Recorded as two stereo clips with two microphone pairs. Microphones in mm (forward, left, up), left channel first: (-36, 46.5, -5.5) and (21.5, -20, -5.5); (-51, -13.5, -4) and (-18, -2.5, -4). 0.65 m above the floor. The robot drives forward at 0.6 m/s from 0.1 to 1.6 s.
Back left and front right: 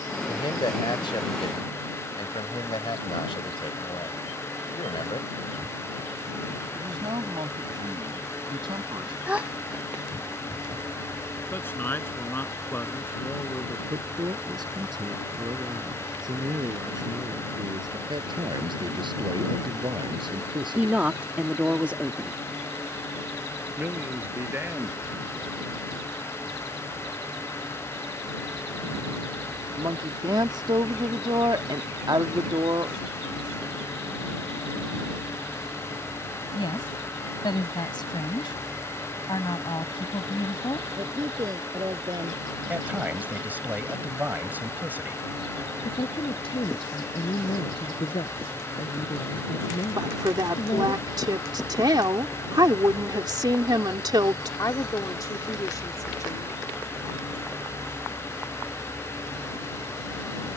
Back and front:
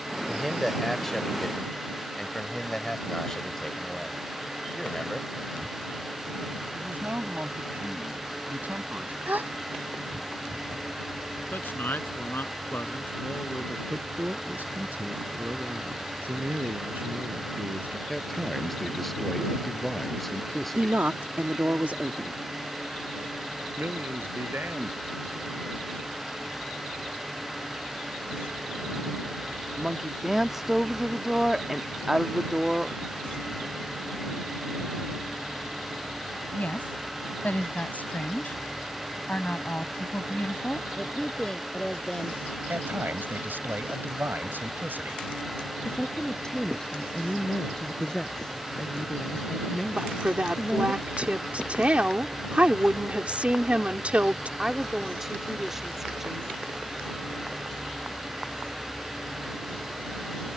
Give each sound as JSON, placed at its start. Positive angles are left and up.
{"t": 0.3, "sound": "a man speaking", "azimuth_deg": 105}
{"t": 6.7, "sound": "a man speaking", "azimuth_deg": -25}
{"t": 9.3, "sound": "a gasp", "azimuth_deg": 25}
{"t": 11.5, "sound": "a man speaking", "azimuth_deg": -165}
{"t": 13.9, "sound": "a man speaking", "azimuth_deg": -15}
{"t": 18.1, "sound": "a man speaking", "azimuth_deg": -80}
{"t": 20.8, "sound": "a woman speaking", "azimuth_deg": 20}
{"t": 23.8, "sound": "a man speaking", "azimuth_deg": 15}
{"t": 29.8, "sound": "a woman speaking", "azimuth_deg": -65}
{"t": 36.5, "sound": "a woman speaking", "azimuth_deg": 160}
{"t": 41.0, "sound": "a woman speaking", "azimuth_deg": -95}
{"t": 42.7, "sound": "a man speaking", "azimuth_deg": 20}
{"t": 45.9, "sound": "a woman speaking", "azimuth_deg": 125}
{"t": 49.9, "sound": "a woman speaking", "azimuth_deg": -25}
{"t": 54.6, "sound": "a woman speaking", "azimuth_deg": 95}